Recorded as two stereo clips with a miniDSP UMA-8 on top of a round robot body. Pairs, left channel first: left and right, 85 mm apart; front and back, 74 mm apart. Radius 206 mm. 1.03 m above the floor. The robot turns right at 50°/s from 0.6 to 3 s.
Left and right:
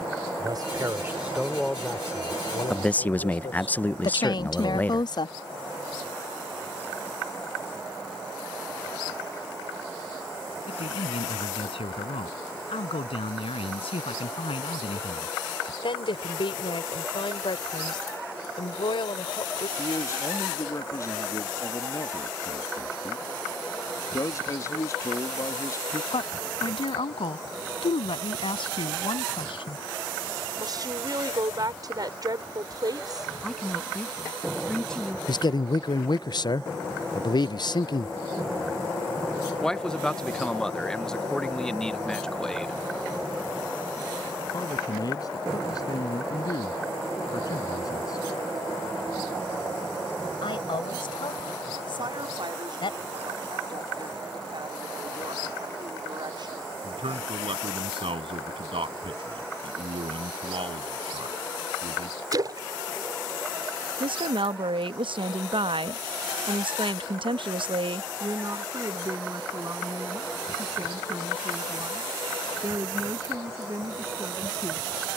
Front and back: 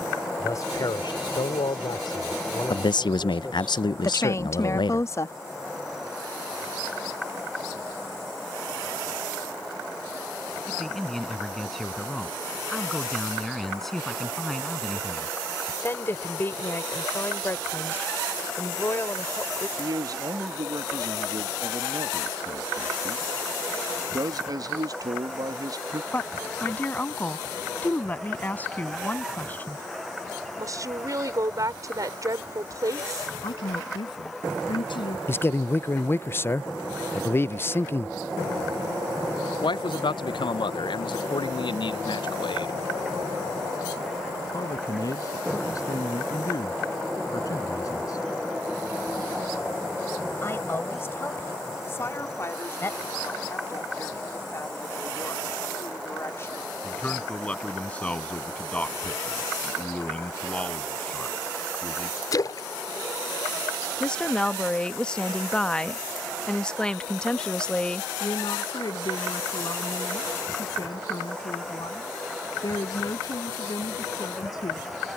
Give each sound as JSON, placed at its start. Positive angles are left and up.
{"t": 0.4, "sound": "a man speaking", "azimuth_deg": -45}
{"t": 2.7, "sound": "a man speaking", "azimuth_deg": 5}
{"t": 4.0, "sound": "a woman speaking", "azimuth_deg": 55}
{"t": 10.7, "sound": "a man speaking", "azimuth_deg": 85}
{"t": 15.8, "sound": "a woman speaking", "azimuth_deg": 65}
{"t": 19.8, "sound": "a man speaking", "azimuth_deg": 145}
{"t": 26.1, "sound": "a woman speaking", "azimuth_deg": 70}
{"t": 30.6, "sound": "a woman speaking", "azimuth_deg": -135}
{"t": 33.4, "sound": "a woman speaking", "azimuth_deg": 5}
{"t": 35.3, "sound": "a man speaking", "azimuth_deg": 60}
{"t": 39.6, "sound": "a man speaking", "azimuth_deg": 5}
{"t": 44.5, "sound": "a man speaking", "azimuth_deg": 45}
{"t": 50.4, "sound": "a woman speaking", "azimuth_deg": 60}
{"t": 52.0, "sound": "a woman speaking", "azimuth_deg": -55}
{"t": 56.8, "sound": "a man speaking", "azimuth_deg": -75}
{"t": 62.3, "sound": "a splash", "azimuth_deg": -40}
{"t": 64.0, "sound": "a woman speaking", "azimuth_deg": -80}
{"t": 68.2, "sound": "a woman speaking", "azimuth_deg": -35}